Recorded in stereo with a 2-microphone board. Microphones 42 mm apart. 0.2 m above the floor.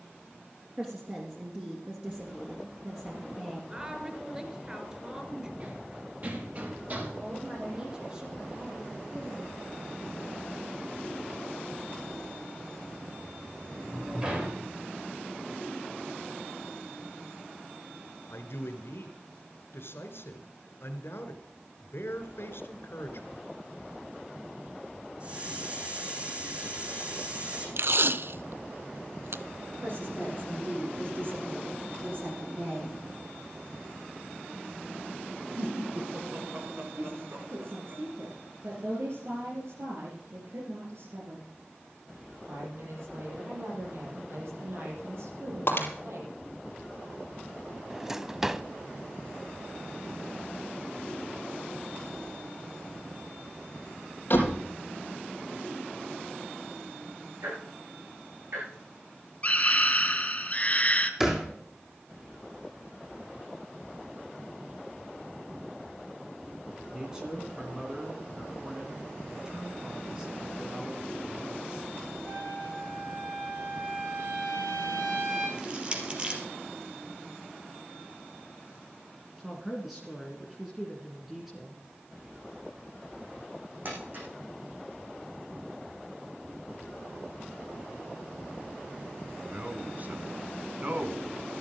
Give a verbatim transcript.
Persistence, indeed, was disappointing that second day. I recollect how Tom Junior Old Mother Nature shook her head disapprovingly. I do indeed. Decisive, undoubted, bare-faced encouragement. Persistence, indeed, was disappointing that second day. They suspected some secret, but though they spied and spied, they could not discover it. Five minutes later, another man placed a knife and spoon on the plate. Nature, our mother, our friend, had turned upon us out of her outpouring of S. Tom heard the story, which was given him in detail. No, said Tom. No,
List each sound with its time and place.
0.8 s a woman speaking: 25° right (ahead or behind), 3 m
3.7 s a woman speaking: 20° right (ahead or behind), 3.5 m
5.6 s running footsteps: 35° right (ahead or behind), 5 m; by 7.1 s 45° right (ahead or behind), 4 m
7.2 s a woman speaking: 25° right (ahead or behind), 8 m
13.2 s a sliding door: 20° right (ahead or behind), 8 m
18.3 s a man speaking: 65° left (ahead or behind), 2 m
25.2 s a hiss: 30° right (ahead or behind), 7 m
27.8 s tape being pulled: 65° right (ahead or behind), 0.6 m
29.8 s a woman speaking: 50° right (ahead or behind), 10 m
35.6 s laughter: 45° right (ahead or behind), 2.5 m
37.0 s a woman speaking: 70° right (ahead or behind), 4 m
42.5 s a woman speaking: 70° right (ahead or behind), 8 m
45.7 s breaking glass: 55° left (ahead or behind), 3.5 m
47.9 s a drawer: 10° right (ahead or behind), 0.6 m
54.3 s a door slam: 50° left (ahead or behind), 3.5 m
57.4 s ticking: 80° right, 8.5 m
59.4 s a scream: 35° left (ahead or behind), 1.3 m
61.2 s a thud: 10° right (ahead or behind), 2.5 m
66.9 s a man speaking: 15° right (ahead or behind), 1.9 m
72.3 s a trumpet: 85° right, 9 m
75.6 s crushing: 25° right (ahead or behind), 3.5 m
79.4 s a woman speaking: 5° right (ahead or behind), 2.5 m
83.8 s crumpling: 45° right (ahead or behind), 8.5 m
89.4 s a man speaking: 40° right (ahead or behind), 2 m